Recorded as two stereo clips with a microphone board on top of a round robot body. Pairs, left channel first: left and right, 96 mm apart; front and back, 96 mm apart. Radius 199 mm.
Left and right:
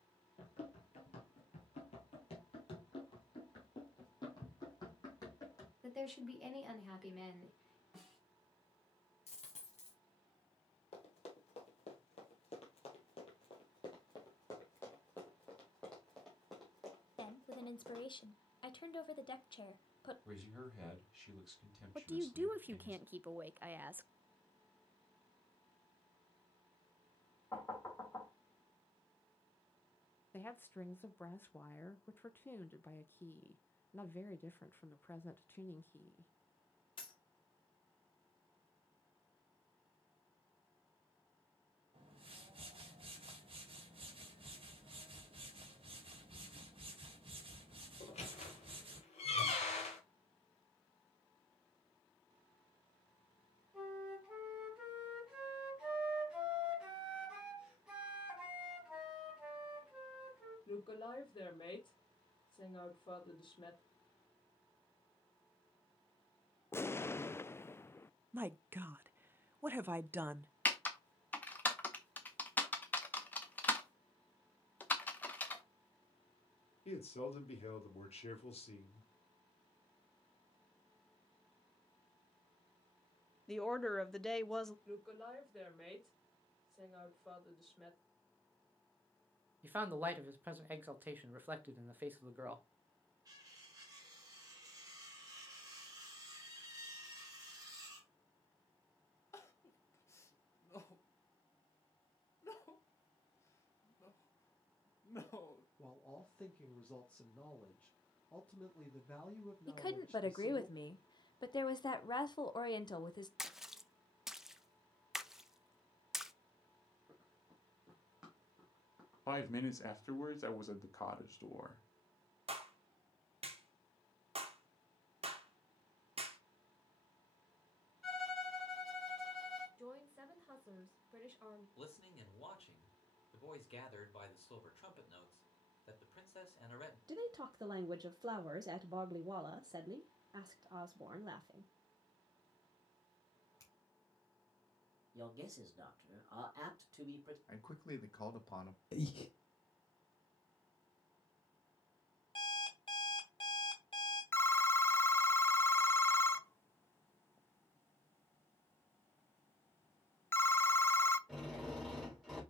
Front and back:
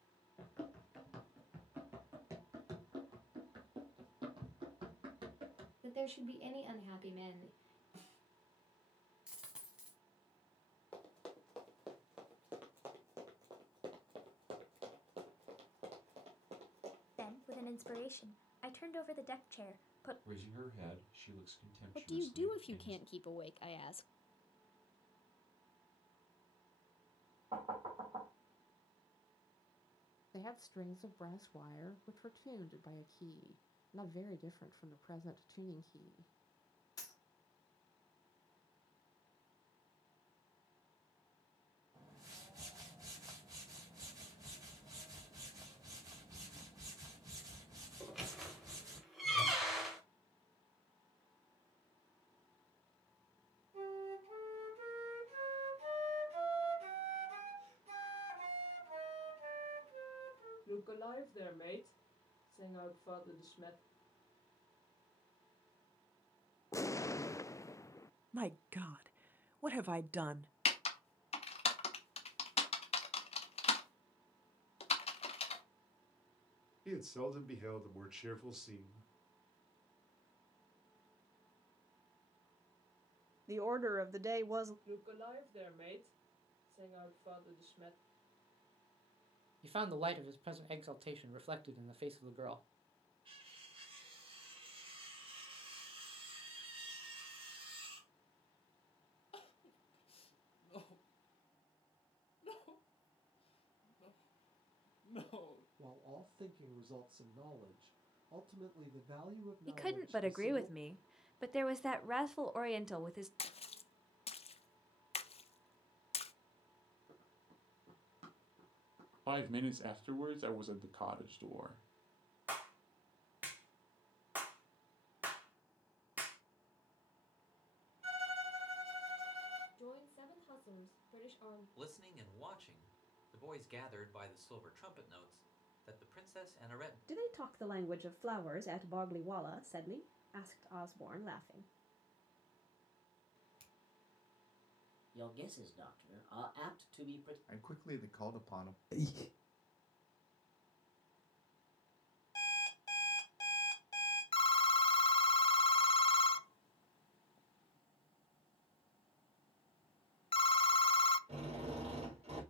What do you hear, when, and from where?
0.4 s running footsteps: 70° left, 1.4 m; by 5.7 s 145° left, 3.5 m
5.8 s a woman speaking: straight behind, 3 m
7.9 s a snare drum: straight behind, 4 m
9.3 s a dropped coin: 100° left, 1.2 m
10.9 s running footsteps: 80° left, 2.5 m; by 18.1 s 170° right, 3.5 m
17.2 s a woman speaking: 60° left, 1.2 m
20.2 s a man speaking: straight behind, 4 m
21.9 s a woman speaking: 20° right, 0.5 m
27.5 s knocking: 155° left, 3 m
30.3 s a woman speaking: 30° left, 0.9 m
37.0 s a dropped coin: 55° left, 2 m
41.9 s a whoosh: 125° right, 2.5 m
48.0 s a squeak: 90° left, 1.1 m
53.7 s a flute: 175° right, 2 m
60.7 s a woman speaking: 50° left, 2 m
66.7 s an explosion: 40° left, 0.5 m
68.3 s a woman speaking: 130° right, 0.6 m
70.7 s typing on a keyboard: 15° left, 0.7 m
76.8 s a man speaking: 95° left, 2.5 m
83.5 s a woman speaking: 170° left, 0.9 m
84.8 s a woman speaking: straight behind, 4 m
89.6 s a man speaking: 160° right, 1.2 m
93.2 s cutlery clinking: 145° right, 2.5 m
99.3 s crying: 25° left, 0.7 m
105.8 s a man speaking: 165° left, 1.6 m
109.7 s a woman speaking: 95° left, 1.1 m
113.4 s a splash: 5° right, 0.6 m
117.1 s running footsteps: 170° right, 1.8 m; by 119.2 s 175° right, 3 m
119.3 s a man speaking: 145° left, 1.3 m
122.5 s a clap: 105° right, 1.8 m
128.0 s a violin: 175° left, 4 m
129.8 s a woman speaking: 15° right, 1.3 m
131.8 s a man speaking: 95° left, 3 m
137.1 s a woman speaking: 125° right, 1.1 m
143.6 s a finger snap: 150° left, 3.5 m
145.1 s a man speaking: 145° right, 2.5 m
147.5 s a man speaking: 45° left, 1.7 m
148.9 s breathing: 60° left, 0.6 m
152.3 s an alarm clock: 55° left, 2.5 m
154.3 s a phone ringing: 25° left, 0.6 m
161.3 s a drill: straight behind, 4 m